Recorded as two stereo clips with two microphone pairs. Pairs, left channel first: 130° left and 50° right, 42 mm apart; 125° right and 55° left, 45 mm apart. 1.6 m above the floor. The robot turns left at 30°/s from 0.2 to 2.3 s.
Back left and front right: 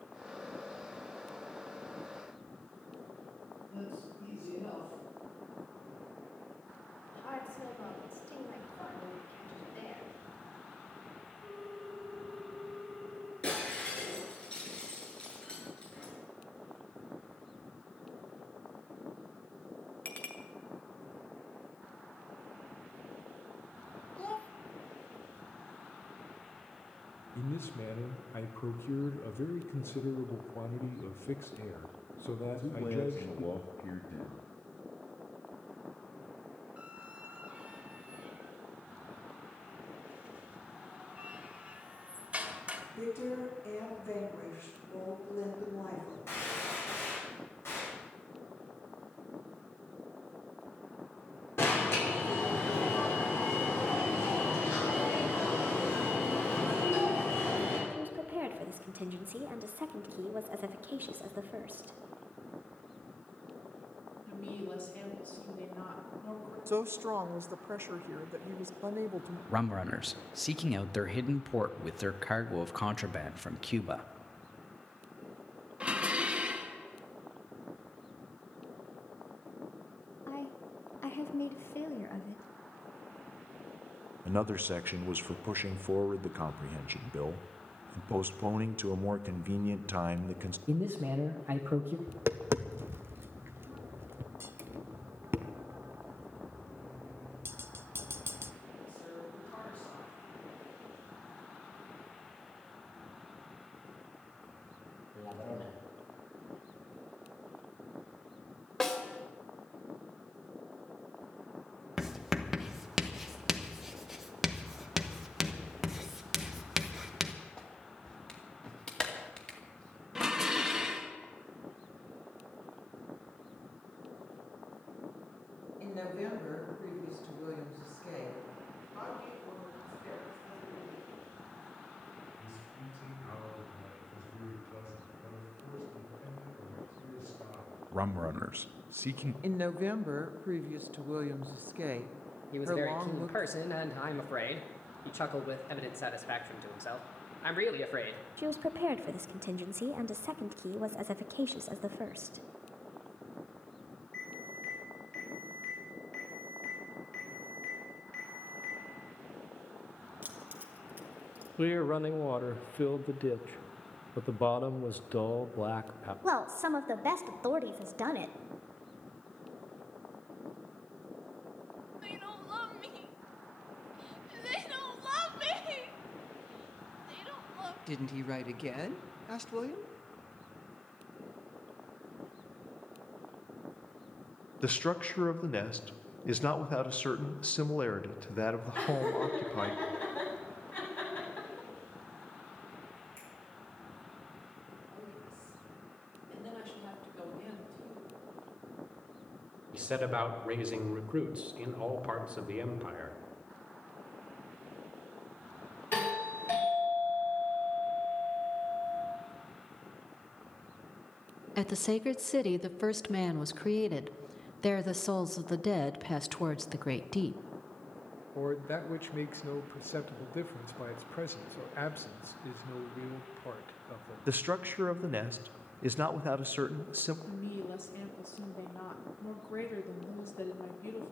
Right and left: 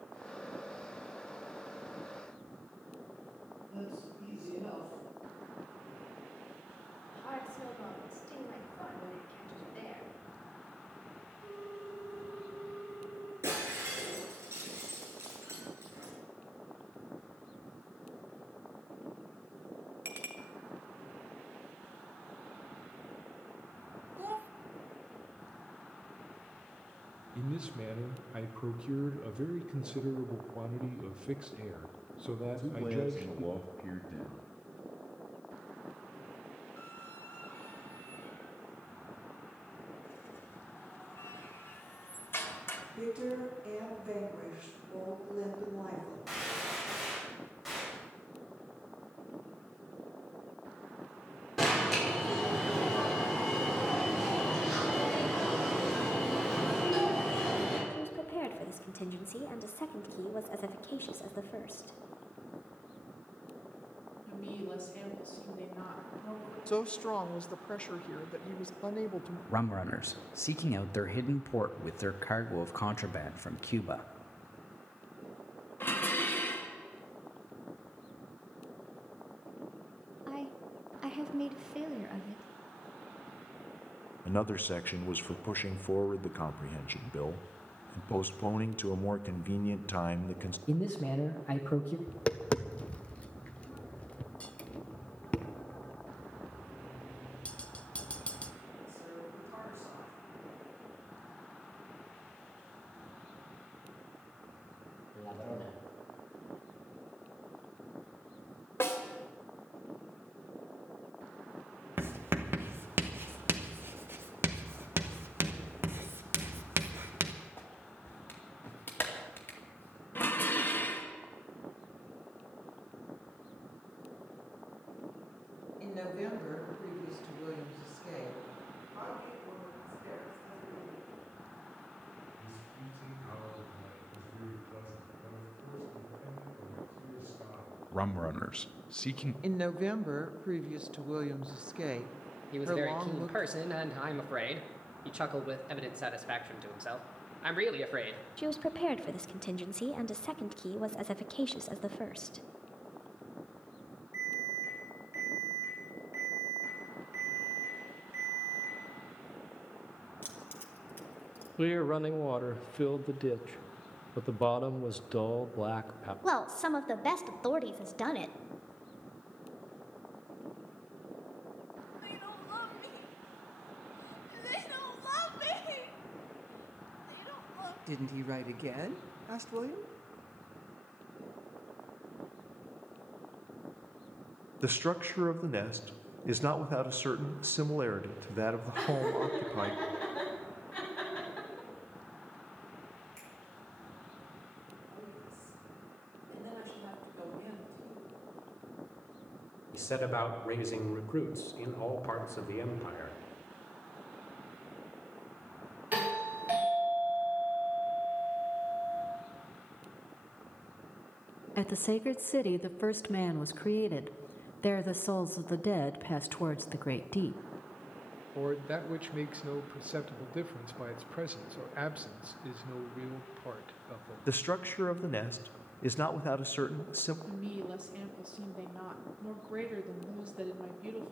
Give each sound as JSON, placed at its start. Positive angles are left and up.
{"t": 3.7, "sound": "a man speaking", "azimuth_deg": 130, "distance_m": 5.0}
{"t": 7.1, "sound": "a woman speaking", "azimuth_deg": 170, "distance_m": 5.5}
{"t": 11.4, "sound": "a ringtone", "azimuth_deg": 85, "distance_m": 5.0}
{"t": 13.4, "sound": "breaking glass", "azimuth_deg": 65, "distance_m": 9.5}
{"t": 20.1, "sound": "a clink", "azimuth_deg": 90, "distance_m": 1.5}
{"t": 24.2, "sound": "a child speaking", "azimuth_deg": 85, "distance_m": 0.6}
{"t": 27.4, "sound": "a man speaking", "azimuth_deg": 125, "distance_m": 1.1}
{"t": 32.4, "sound": "a man speaking", "azimuth_deg": 155, "distance_m": 1.2}
{"t": 36.8, "sound": "a squeak", "azimuth_deg": -105, "distance_m": 1.9}
{"t": 43.0, "sound": "a woman speaking", "azimuth_deg": 125, "distance_m": 4.5}
{"t": 46.3, "sound": "a gunshot", "azimuth_deg": 145, "distance_m": 6.5}
{"t": 51.6, "sound": "an alarm", "azimuth_deg": 150, "distance_m": 6.0}
{"t": 57.9, "sound": "a woman speaking", "azimuth_deg": -90, "distance_m": 1.6}
{"t": 64.3, "sound": "a woman speaking", "azimuth_deg": 175, "distance_m": 4.5}
{"t": 66.7, "sound": "a woman speaking", "azimuth_deg": -60, "distance_m": 0.8}
{"t": 69.5, "sound": "a man speaking", "azimuth_deg": -140, "distance_m": 0.7}
{"t": 75.8, "sound": "dishes clattering", "azimuth_deg": -105, "distance_m": 1.2}
{"t": 80.3, "sound": "a woman speaking", "azimuth_deg": 130, "distance_m": 1.2}
{"t": 84.2, "sound": "a man speaking", "azimuth_deg": -80, "distance_m": 0.6}
{"t": 90.7, "sound": "a man speaking", "azimuth_deg": -65, "distance_m": 1.0}
{"t": 92.1, "sound": "tapping", "azimuth_deg": -65, "distance_m": 0.7}
{"t": 98.9, "sound": "a woman speaking", "azimuth_deg": 80, "distance_m": 7.5}
{"t": 105.1, "sound": "a man speaking", "azimuth_deg": 165, "distance_m": 2.0}
{"t": 108.8, "sound": "a snare drum", "azimuth_deg": -150, "distance_m": 2.5}
{"t": 112.0, "sound": "writing", "azimuth_deg": 35, "distance_m": 1.1}
{"t": 117.6, "sound": "a clap", "azimuth_deg": -165, "distance_m": 2.5}
{"t": 120.2, "sound": "dishes clattering", "azimuth_deg": -125, "distance_m": 1.1}
{"t": 125.8, "sound": "a woman speaking", "azimuth_deg": 155, "distance_m": 6.5}
{"t": 128.9, "sound": "a woman speaking", "azimuth_deg": 80, "distance_m": 5.5}
{"t": 132.4, "sound": "a man speaking", "azimuth_deg": 105, "distance_m": 9.5}
{"t": 137.9, "sound": "a man speaking", "azimuth_deg": -50, "distance_m": 0.5}
{"t": 139.4, "sound": "a woman speaking", "azimuth_deg": -10, "distance_m": 0.7}
{"t": 142.5, "sound": "a man speaking", "azimuth_deg": 120, "distance_m": 1.2}
{"t": 148.4, "sound": "a woman speaking", "azimuth_deg": -50, "distance_m": 0.7}
{"t": 154.1, "sound": "an alarm", "azimuth_deg": 65, "distance_m": 7.0}
{"t": 160.2, "sound": "keys jangling", "azimuth_deg": -85, "distance_m": 1.4}
{"t": 161.6, "sound": "a man speaking", "azimuth_deg": 165, "distance_m": 0.7}
{"t": 166.2, "sound": "a woman speaking", "azimuth_deg": -45, "distance_m": 0.9}
{"t": 172.0, "sound": "crying", "azimuth_deg": -125, "distance_m": 0.6}
{"t": 177.9, "sound": "a woman speaking", "azimuth_deg": 55, "distance_m": 0.9}
{"t": 184.6, "sound": "a man speaking", "azimuth_deg": 85, "distance_m": 0.9}
{"t": 188.8, "sound": "laughter", "azimuth_deg": 165, "distance_m": 9.0}
{"t": 193.2, "sound": "a finger snap", "azimuth_deg": 160, "distance_m": 8.5}
{"t": 194.9, "sound": "a woman speaking", "azimuth_deg": 70, "distance_m": 5.5}
{"t": 199.7, "sound": "a man speaking", "azimuth_deg": -110, "distance_m": 1.6}
{"t": 205.9, "sound": "a doorbell", "azimuth_deg": 105, "distance_m": 6.5}
{"t": 211.6, "sound": "a woman speaking", "azimuth_deg": -150, "distance_m": 0.6}
{"t": 218.3, "sound": "a man speaking", "azimuth_deg": 115, "distance_m": 0.9}
{"t": 224.3, "sound": "a man speaking", "azimuth_deg": -85, "distance_m": 0.7}
{"t": 227.3, "sound": "a woman speaking", "azimuth_deg": 120, "distance_m": 2.0}